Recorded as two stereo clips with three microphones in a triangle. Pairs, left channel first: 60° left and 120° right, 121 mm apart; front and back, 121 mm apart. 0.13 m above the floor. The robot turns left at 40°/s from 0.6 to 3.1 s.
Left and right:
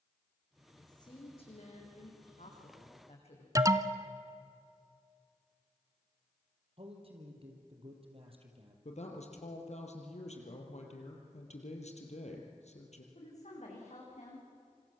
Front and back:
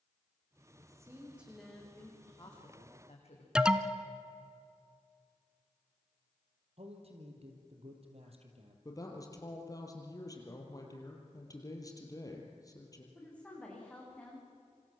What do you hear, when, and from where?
0.8 s a woman speaking: 125° left, 7.5 m; by 3.5 s 30° left, 7.5 m
3.5 s an alarm: 105° right, 0.9 m
6.8 s a man speaking: 155° right, 4 m
8.8 s a woman speaking: 60° left, 4 m
13.2 s a woman speaking: 80° left, 8.5 m